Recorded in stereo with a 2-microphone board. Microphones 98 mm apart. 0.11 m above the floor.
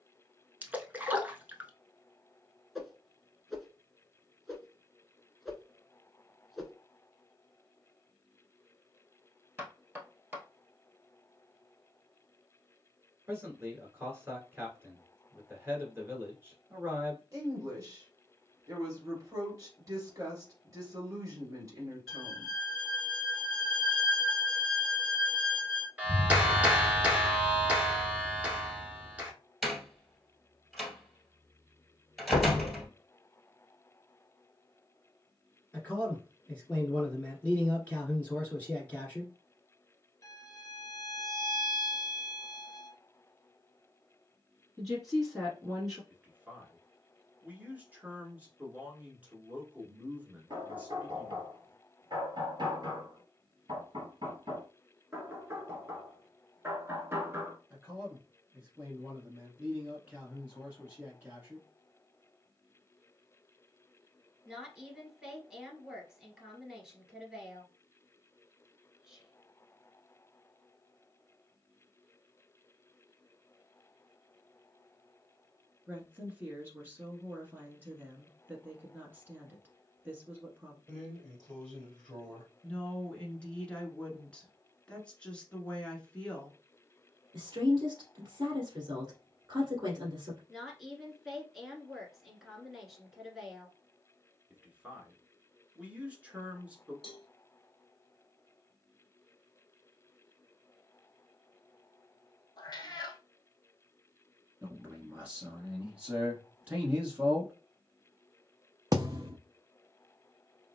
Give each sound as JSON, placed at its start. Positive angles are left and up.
{"t": 0.6, "sound": "a splash", "side_deg": -20, "distance_m": 0.6}
{"t": 2.8, "sound": "a whoosh", "side_deg": 0, "distance_m": 0.9}
{"t": 9.6, "sound": "knocking", "side_deg": -20, "distance_m": 1.2}
{"t": 13.3, "sound": "a man speaking", "side_deg": -25, "distance_m": 1.4}
{"t": 17.3, "sound": "a woman speaking", "side_deg": -30, "distance_m": 1.9}
{"t": 22.1, "sound": "a violin", "side_deg": 5, "distance_m": 1.5}
{"t": 26.0, "sound": "a clap", "side_deg": -15, "distance_m": 1.2}
{"t": 29.6, "sound": "a door slam", "side_deg": 0, "distance_m": 1.7}
{"t": 35.7, "sound": "a man speaking", "side_deg": 15, "distance_m": 2.0}
{"t": 40.2, "sound": "a violin", "side_deg": 40, "distance_m": 0.8}
{"t": 44.8, "sound": "a woman speaking", "side_deg": -5, "distance_m": 1.2}
{"t": 46.1, "sound": "a man speaking", "side_deg": -15, "distance_m": 1.3}
{"t": 50.5, "sound": "knocking", "side_deg": -45, "distance_m": 1.9}
{"t": 55.1, "sound": "knocking", "side_deg": -25, "distance_m": 0.8}
{"t": 57.7, "sound": "a man speaking", "side_deg": -15, "distance_m": 1.1}
{"t": 64.5, "sound": "a woman speaking", "side_deg": -5, "distance_m": 1.7}
{"t": 69.0, "sound": "whispering", "side_deg": -5, "distance_m": 1.1}
{"t": 75.9, "sound": "a woman speaking", "side_deg": -20, "distance_m": 1.1}
{"t": 80.9, "sound": "a drawer", "side_deg": 5, "distance_m": 1.5}
{"t": 82.6, "sound": "a woman speaking", "side_deg": 10, "distance_m": 1.1}
{"t": 87.3, "sound": "a woman speaking", "side_deg": -35, "distance_m": 1.5}
{"t": 90.5, "sound": "a woman speaking", "side_deg": -5, "distance_m": 1.4}
{"t": 94.5, "sound": "a man speaking", "side_deg": -15, "distance_m": 1.2}
{"t": 97.0, "sound": "a cowbell", "side_deg": 65, "distance_m": 0.7}
{"t": 102.6, "sound": "a cat meowing", "side_deg": 45, "distance_m": 0.5}
{"t": 104.6, "sound": "a man speaking", "side_deg": -15, "distance_m": 1.0}
{"t": 108.9, "sound": "a thud", "side_deg": -35, "distance_m": 0.5}